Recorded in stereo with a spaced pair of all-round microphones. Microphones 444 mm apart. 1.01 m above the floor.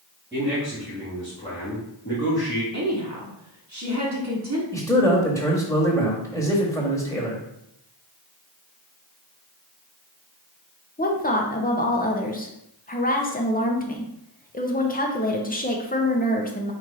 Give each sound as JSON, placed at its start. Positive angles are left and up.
{"t": 0.3, "sound": "a man speaking", "side_deg": -10, "distance_m": 1.8}
{"t": 2.7, "sound": "a woman speaking", "side_deg": -40, "distance_m": 0.9}
{"t": 4.7, "sound": "a man speaking", "side_deg": 5, "distance_m": 1.3}
{"t": 11.0, "sound": "a woman speaking", "side_deg": 20, "distance_m": 0.7}